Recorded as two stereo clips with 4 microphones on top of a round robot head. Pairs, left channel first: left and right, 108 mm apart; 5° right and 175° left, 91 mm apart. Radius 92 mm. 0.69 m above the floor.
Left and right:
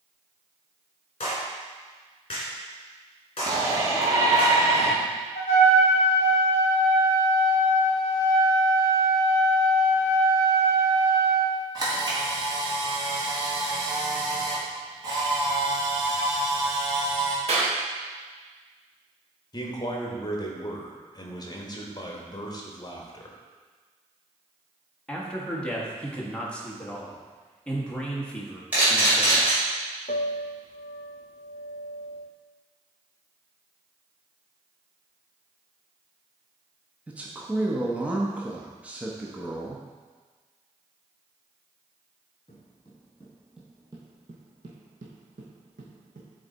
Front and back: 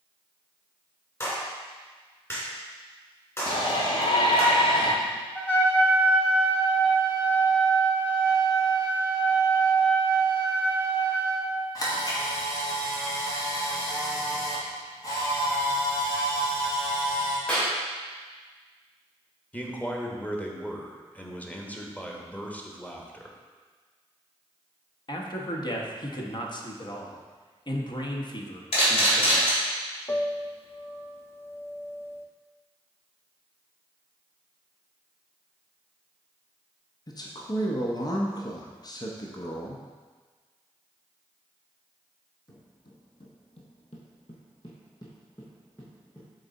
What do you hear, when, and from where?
1.2 s a clap: 50° left, 2.5 m
3.5 s a shout: 30° right, 1.4 m
5.3 s a trumpet: 65° left, 1.0 m
11.8 s a camera shutter: 45° right, 1.8 m
17.5 s a clap: 85° right, 1.9 m
19.5 s a man speaking: 60° left, 1.2 m
25.1 s a man speaking: 10° left, 1.1 m
28.7 s a camera shutter: 15° right, 2 m
30.1 s a piano: 55° left, 0.5 m
37.1 s a man speaking: 15° right, 0.8 m
42.5 s footsteps: 35° left, 1.5 m; by 46.3 s 90° right, 2.5 m